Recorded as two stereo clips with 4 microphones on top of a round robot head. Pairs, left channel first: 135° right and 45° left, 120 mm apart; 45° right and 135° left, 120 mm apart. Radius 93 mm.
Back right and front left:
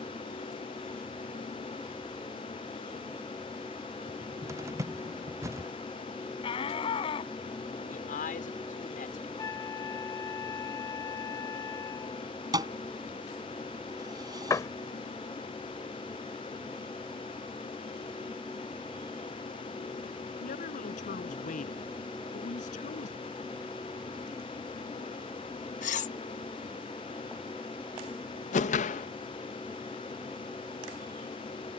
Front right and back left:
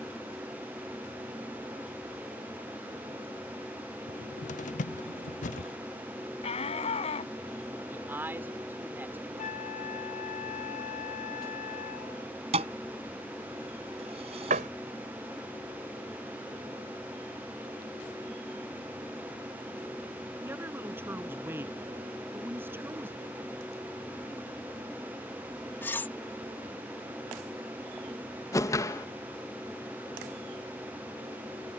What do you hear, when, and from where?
4.1 s a cupboard door: 20° right
6.4 s a shout: 85° right
7.9 s a man speaking: 150° right
9.4 s a flute: 70° right
12.5 s a thud: 100° left
14.5 s a door slam: 160° left
20.4 s a woman speaking: 150° right
25.8 s cutlery clinking: 120° right
28.5 s a whoosh: 110° right